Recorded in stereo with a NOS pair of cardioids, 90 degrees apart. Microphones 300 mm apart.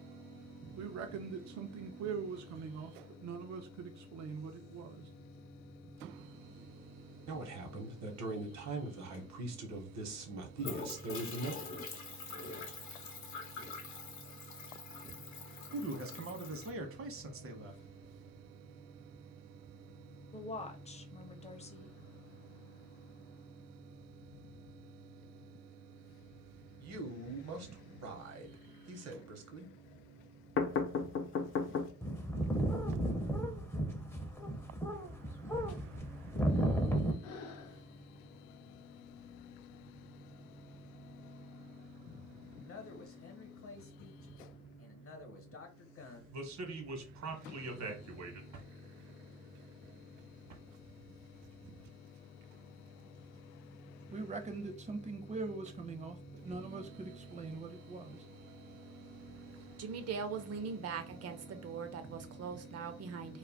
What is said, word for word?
We reckoned that something queer was coming off, but none of us could explain what it was. Now it happened that during the time of the high priesthood of this Matthias, there was another. Voodoo has come out of his lair twice since they left. The watch, murmured Darcy. You must ride, he said briskly. Another was Henry Clay Speeches, and another was Doctor Gunn. The city was promptly evacuated. We reckoned that something queer was coming off, but none of us could explain what it was. Jimmy Dale was leaning back against the door that was closed now behind him.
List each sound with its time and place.
0.8 s a man speaking: 65° right, 0.5 m
7.3 s a man speaking: 65° right, 0.9 m
10.6 s a toilet flushing: 70° left, 0.8 m
15.7 s a man speaking: 45° right, 0.8 m
20.3 s a woman speaking: 20° left, 0.6 m
26.8 s a man speaking: 60° right, 0.9 m
30.6 s knocking: 45° left, 0.5 m
32.0 s a bird: 10° left, 0.5 m
37.2 s breathing: 55° left, 0.6 m
42.6 s a man speaking: 60° left, 0.9 m
46.3 s a man speaking: 65° right, 1.0 m
48.5 s a drawer: 65° right, 1.2 m
54.1 s a man speaking: 25° right, 0.6 m
59.8 s a woman speaking: 55° right, 0.6 m